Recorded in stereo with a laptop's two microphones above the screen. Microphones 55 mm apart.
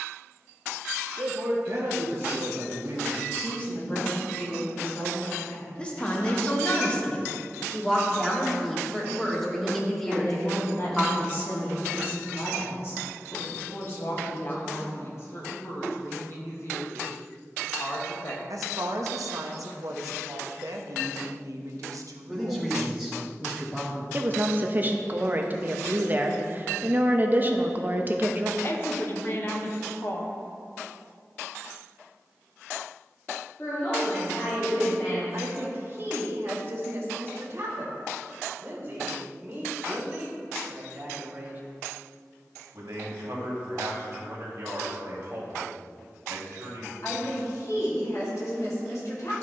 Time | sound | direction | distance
1.2 | a man speaking | 60° right (ahead or behind) | 0.9 m
3.3 | a woman speaking | 30° left (ahead or behind) | 1.9 m
5.8 | a woman speaking | 20° left (ahead or behind) | 1.3 m
7.7 | a woman speaking | 5° left (ahead or behind) | 1.7 m
10.1 | a woman speaking | 40° left (ahead or behind) | 1.6 m
13.8 | a woman speaking | 45° left (ahead or behind) | 1.3 m
18.5 | a woman speaking | 70° right (ahead or behind) | 0.8 m
22.3 | a man speaking | 10° left (ahead or behind) | 1.9 m
24.1 | a woman speaking | 30° right (ahead or behind) | 0.7 m
28.6 | a woman speaking | 45° left (ahead or behind) | 0.9 m
33.6 | a woman speaking | 35° left (ahead or behind) | 2 m
35.3 | a woman speaking | 45° right (ahead or behind) | 1.8 m
38.6 | a man speaking | 35° right (ahead or behind) | 1.8 m
42.7 | a man speaking | 70° right (ahead or behind) | 1.8 m
47.0 | a woman speaking | 60° left (ahead or behind) | 1.8 m